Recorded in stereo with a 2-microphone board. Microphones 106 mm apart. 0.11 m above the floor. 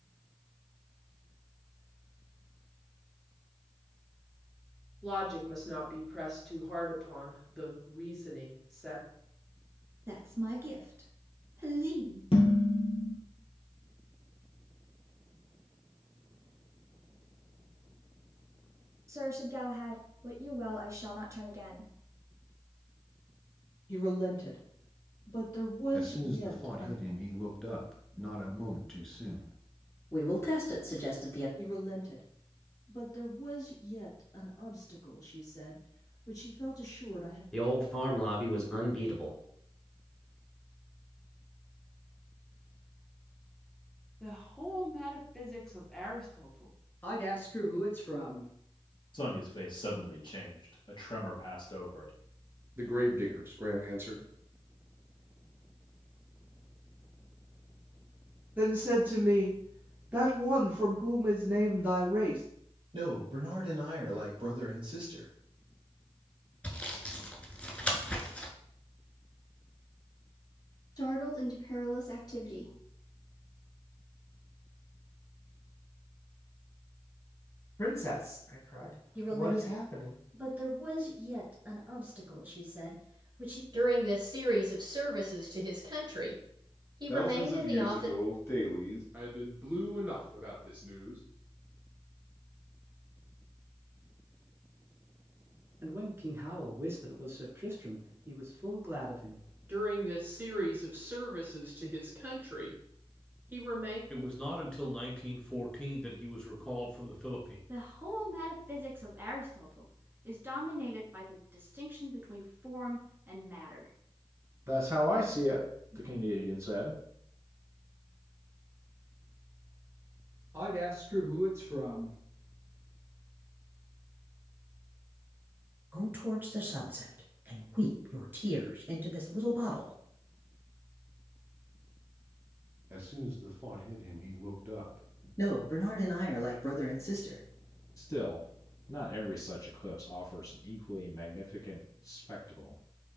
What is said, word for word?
Logic must not be pressed too hard upon the reasoning set. That's my gift. Helene. Sir, said Galahad, wit you well I shall not turn again. He relented, but there was As soon as the yet thought a... hit him, he looked up, not a moment too soon. We will test it, suggested the other. He relented, but there was yet an obstacle, she said, but she felt assured I had... The old farm lobby was unbeatable. The whole metaphysics of Aristotle. I'd ask her who it's from. Sonya's face suddenly changed. A tremor passed over it. The gravediggers, Graham answered. Then said to me, that one from whom is named thy race. No, Bernard and I are like brother and sister. Startled into perilous activity. Princess, I cried, what is happening? But there was yet an obstacle, she said, which he... During this series of services to his country, he Thousands remained in the office... Thousands of years ago, Thales had been blue enough about this news. And when King Howell whispered it was Sir Tristram, he was full glad of him. During this series of services to his country, he remained... It was not until nineteen fourteen that he was recalled from the Philippines. The whole metaphysics of Aristotle is dominated by the distinction between form and matter. That's how I see it, the Canadian said. I'd ask her who it's from. Go towards the sunset and weep your tears into this little bottle. As soon as the thought hit him, he looked up. No, Bernard and I are like brother and sister. Still, not every such eclipse offers an equally magnificent spectacle.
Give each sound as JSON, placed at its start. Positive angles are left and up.
{"t": 5.0, "sound": "a woman speaking", "side_deg": 0, "distance_m": 1.8}
{"t": 10.1, "sound": "a woman speaking", "side_deg": -25, "distance_m": 1.1}
{"t": 12.3, "sound": "dishes clattering", "side_deg": 65, "distance_m": 1.5}
{"t": 19.1, "sound": "a woman speaking", "side_deg": -30, "distance_m": 1.2}
{"t": 23.9, "sound": "a woman speaking", "side_deg": 50, "distance_m": 2.5}
{"t": 25.9, "sound": "a man speaking", "side_deg": 5, "distance_m": 1.1}
{"t": 30.1, "sound": "a woman speaking", "side_deg": 25, "distance_m": 1.6}
{"t": 31.6, "sound": "a woman speaking", "side_deg": 35, "distance_m": 1.6}
{"t": 37.5, "sound": "a man speaking", "side_deg": 5, "distance_m": 1.3}
{"t": 44.2, "sound": "a woman speaking", "side_deg": 5, "distance_m": 1.6}
{"t": 47.0, "sound": "a woman speaking", "side_deg": 20, "distance_m": 1.1}
{"t": 49.1, "sound": "a man speaking", "side_deg": 50, "distance_m": 1.8}
{"t": 52.8, "sound": "a man speaking", "side_deg": -20, "distance_m": 1.3}
{"t": 58.6, "sound": "a woman speaking", "side_deg": -15, "distance_m": 1.4}
{"t": 62.9, "sound": "a man speaking", "side_deg": -55, "distance_m": 2.0}
{"t": 66.6, "sound": "sawing", "side_deg": 15, "distance_m": 0.7}
{"t": 71.0, "sound": "a woman speaking", "side_deg": 40, "distance_m": 1.5}
{"t": 77.8, "sound": "a man speaking", "side_deg": 30, "distance_m": 1.9}
{"t": 79.2, "sound": "a woman speaking", "side_deg": -15, "distance_m": 1.7}
{"t": 83.7, "sound": "a woman speaking", "side_deg": -45, "distance_m": 1.8}
{"t": 87.1, "sound": "a man speaking", "side_deg": 25, "distance_m": 1.3}
{"t": 89.1, "sound": "a man speaking", "side_deg": -15, "distance_m": 1.2}
{"t": 95.8, "sound": "a man speaking", "side_deg": -25, "distance_m": 1.2}
{"t": 99.7, "sound": "a woman speaking", "side_deg": -20, "distance_m": 1.4}
{"t": 104.1, "sound": "a man speaking", "side_deg": 10, "distance_m": 1.1}
{"t": 107.7, "sound": "a woman speaking", "side_deg": -20, "distance_m": 1.1}
{"t": 114.7, "sound": "a man speaking", "side_deg": -25, "distance_m": 1.8}
{"t": 120.5, "sound": "a woman speaking", "side_deg": -25, "distance_m": 1.8}
{"t": 125.9, "sound": "a woman speaking", "side_deg": -20, "distance_m": 1.3}
{"t": 132.9, "sound": "a man speaking", "side_deg": -20, "distance_m": 1.8}
{"t": 135.4, "sound": "a man speaking", "side_deg": 30, "distance_m": 2.5}
{"t": 138.0, "sound": "a man speaking", "side_deg": 35, "distance_m": 2.0}